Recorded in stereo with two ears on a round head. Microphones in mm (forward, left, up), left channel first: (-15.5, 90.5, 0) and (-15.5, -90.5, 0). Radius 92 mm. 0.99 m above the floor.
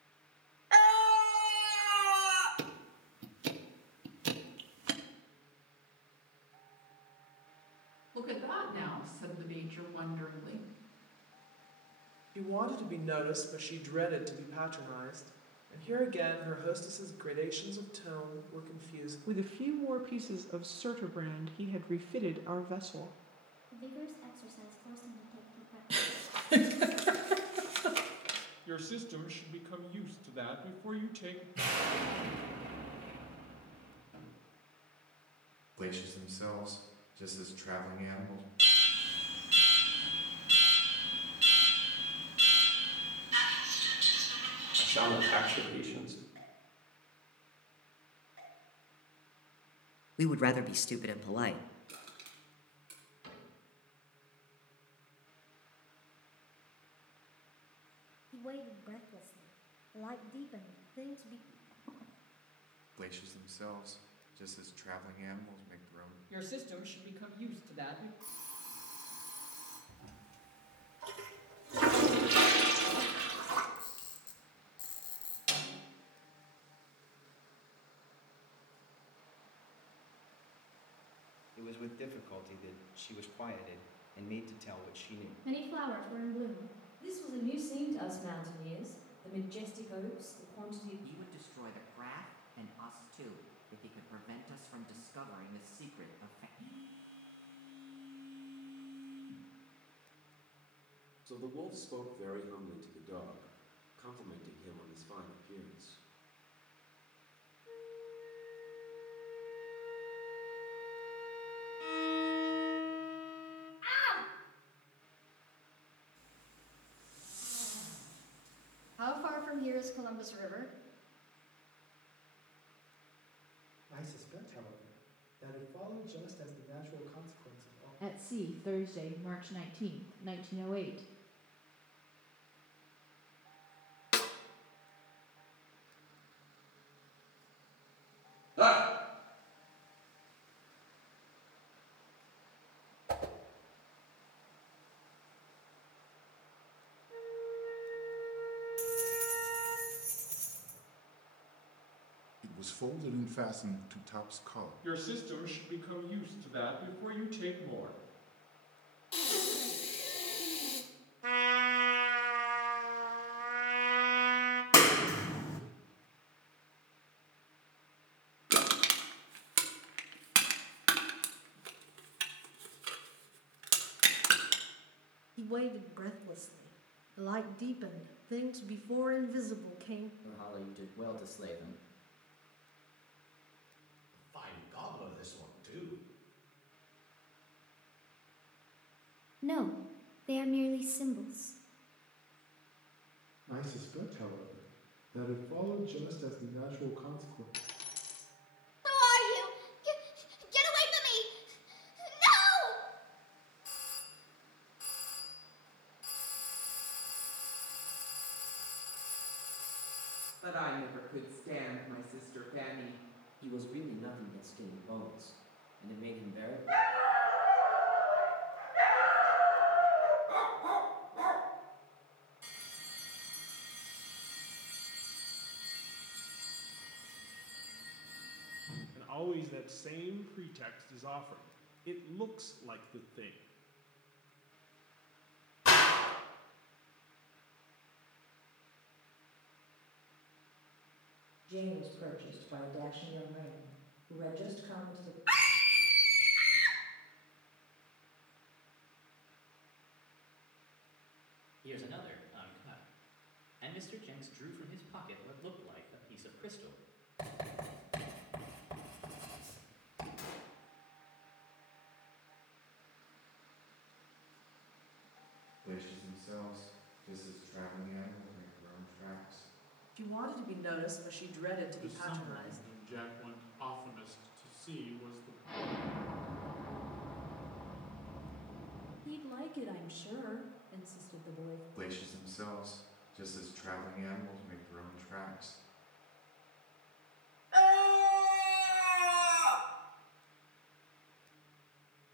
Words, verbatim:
Look at that now, said the Major wonderingly. She wanted to be noticed, but she dreaded to be patronized. And here again, her hostess's gradations of tone were confused. With a few more pieces of Surturbrand, he had refitted our vessel. Vigorous exercise forced him to take the practice. Your system should become used to that before you take... Glaciers themselves, just as traveling animals. Shall attack your patients. We would rather be stupid and polite. He waited breathlessly. The light deepened. Things be... Glaciers themselves, just as traveling animals make room. Your system should become used to that. It was with difficulty that she was quieted and made to tell what she knew. Many flowers were in bloom. This was a new scene to us mountaineers. The majestic oaks, the quantity of... He would destroy the craft and us too, if he could prevent us from discovering the secret of fact. So the wolf spoke very humbly to the dog, complimenting him on his fine appearance. How far from here is Columbus River? I suspect, however, that it followed just as the natural consequence of all. At sea, Thursday, March nineteenth, nineteen oh eight. Ah! Was folded and fastened to Top's collar. Your system should become used to that before you take more. He waited breathlessly. The light deepened. Things before invisible came. Holly, you did well to slay them. Gobbler this one, too. No, they are merely symbols. I suspect, however, that it followed just as the natural consequence. Who are you? Get, get away from me! No! But I never could stand my sister Fanny. He was really nothing but skin and bones, and it made him very... And always that same pretext is offered. It looks like the thing. Jane was purchased by a dashing young man who had just come to the... Here's another, uncut. And Mister Jenks drew from his pocket what looked like a piece of crystal. Glaciers themselves, just as traveling animals make their own tracks. She wanted to be noticed, but she dreaded to be patronized. The Jack went oftenest to see was the... He'd like it, I'm sure, insisted the boy. Glaciers themselves, just as traveling animals make their own tracks.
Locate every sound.
0.7 s a scream: 50° right (ahead or behind), 0.5 m; by 2.5 s 80° right, 1.9 m
2.6 s ticking: 65° right (ahead or behind), 0.7 m
8.1 s a woman speaking: 85° right, 6.5 m
12.3 s a woman speaking: 40° right (ahead or behind), 1.6 m
19.3 s a woman speaking: 30° right (ahead or behind), 0.5 m
23.7 s a woman speaking: 25° right (ahead or behind), 5 m
25.9 s a giggle: 30° right (ahead or behind), 1.0 m
28.7 s a woman speaking: 35° right (ahead or behind), 1.1 m
31.6 s an explosion: 45° right (ahead or behind), 2.5 m
34.1 s a cupboard door: 40° right (ahead or behind), 2.5 m
35.8 s a man speaking: 80° right, 4 m
38.6 s an alarm: 35° right (ahead or behind), 1.3 m
44.8 s a man speaking: 35° right (ahead or behind), 2 m
46.4 s a pop: 80° right, 6 m
50.2 s a man speaking: 50° left (ahead or behind), 0.6 m
51.9 s crushing: 50° right (ahead or behind), 2.5 m
53.2 s a cupboard door: 75° right (ahead or behind), 4.5 m
58.3 s a woman speaking: 10° left (ahead or behind), 0.7 m
61.5 s footsteps: 5° right (ahead or behind), 1.6 m
63.0 s a man speaking: 50° right (ahead or behind), 1.0 m
66.3 s a woman speaking: 35° right (ahead or behind), 1.3 m
68.2 s an alarm clock: 20° right (ahead or behind), 4.5 m
69.9 s a toilet flushing: 75° right (ahead or behind), 1.1 m
73.8 s a camera shutter: 25° left (ahead or behind), 1.9 m
75.5 s a snare drum: 45° right (ahead or behind), 3.5 m
81.6 s a man speaking: 35° left (ahead or behind), 1.1 m
85.5 s a woman speaking: 55° right (ahead or behind), 1.3 m
87.0 s a woman speaking: 5° left (ahead or behind), 3.5 m
91.0 s a man speaking: 60° right (ahead or behind), 0.9 m
96.6 s a phone buzzing: 80° right, 2.0 m
101.3 s a man speaking: 20° right (ahead or behind), 1.8 m
107.7 s a flute: 5° left (ahead or behind), 0.7 m
111.8 s a violin: 50° left (ahead or behind), 1.1 m
113.8 s a shout: 25° left (ahead or behind), 1.6 m
116.2 s a zipper: 65° right (ahead or behind), 5.5 m
119.0 s a woman speaking: 70° right (ahead or behind), 1.8 m
123.9 s a man speaking: 20° right (ahead or behind), 3.5 m
128.0 s a woman speaking: 10° right (ahead or behind), 0.7 m
134.1 s a snare drum: 50° left (ahead or behind), 0.7 m
138.6 s a shout: 45° right (ahead or behind), 2 m
143.1 s a whoosh: 45° right (ahead or behind), 0.7 m
147.1 s a flute: 40° right (ahead or behind), 1.6 m
148.8 s keys jangling: 50° right (ahead or behind), 3.5 m
152.4 s a man speaking: 60° right (ahead or behind), 0.8 m
154.8 s a woman speaking: 70° right (ahead or behind), 5 m
159.1 s breathing: 30° left (ahead or behind), 1.0 m
161.2 s a trumpet: 40° right (ahead or behind), 0.9 m
164.7 s a clap: 15° left (ahead or behind), 1.3 m
168.5 s crushing: 70° right (ahead or behind), 0.9 m
175.4 s a woman speaking: 70° right (ahead or behind), 1.2 m
180.2 s a man speaking: 40° left (ahead or behind), 1.2 m
184.1 s a man speaking: 20° right (ahead or behind), 3.5 m
189.4 s a woman speaking: 10° right (ahead or behind), 0.8 m
193.5 s a man speaking: 65° right (ahead or behind), 1.4 m
197.5 s a dropped coin: 30° left (ahead or behind), 1.0 m
198.8 s a shout: 20° left (ahead or behind), 0.9 m
203.7 s a doorbell: 40° left (ahead or behind), 1.2 m
210.4 s a woman speaking: 55° right (ahead or behind), 2.5 m
213.4 s a man speaking: 65° right (ahead or behind), 4 m
216.7 s a dog barking: 75° right (ahead or behind), 2.5 m
220.3 s a dog barking: 65° right (ahead or behind), 2.5 m
222.4 s a bell: 10° right (ahead or behind), 1.5 m
228.9 s a man speaking: 20° right (ahead or behind), 0.6 m
235.7 s a gunshot: 65° left (ahead or behind), 0.9 m
241.5 s a woman speaking: 50° right (ahead or behind), 2.5 m
245.3 s a scream: 10° right (ahead or behind), 4 m
251.6 s a man speaking: 40° right (ahead or behind), 3 m
257.2 s writing: 20° right (ahead or behind), 4.5 m
260.2 s a gunshot: 45° left (ahead or behind), 0.9 m
265.6 s a man speaking: 50° right (ahead or behind), 4 m
270.0 s a woman speaking: 80° right, 2 m
271.8 s a man speaking: centre (ahead or behind), 3 m
275.4 s an explosion: 5° left (ahead or behind), 4 m
279.1 s a woman speaking: 10° right (ahead or behind), 1.7 m
281.8 s a man speaking: 5° left (ahead or behind), 4.5 m
287.5 s a scream: 55° right (ahead or behind), 4.5 m